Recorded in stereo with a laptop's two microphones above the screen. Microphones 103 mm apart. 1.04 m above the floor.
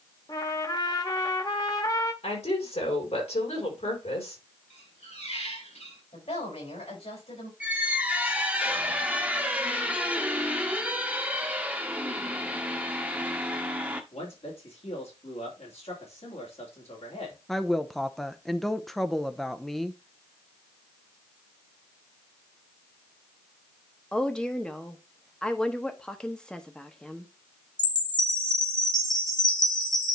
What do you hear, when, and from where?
0.3 s a trumpet: 40° left (ahead or behind), 0.9 m
2.2 s a woman speaking: 75° left (ahead or behind), 3.5 m
4.7 s a squeak: 85° left, 3.5 m
6.1 s a woman speaking: 75° left (ahead or behind), 5 m
7.6 s a squeak: 15° right (ahead or behind), 1.2 m
14.1 s a man speaking: 75° left (ahead or behind), 3 m
17.5 s a woman speaking: centre (ahead or behind), 0.6 m
24.1 s a woman speaking: 10° left (ahead or behind), 1.2 m
27.8 s a chime: 45° left (ahead or behind), 2 m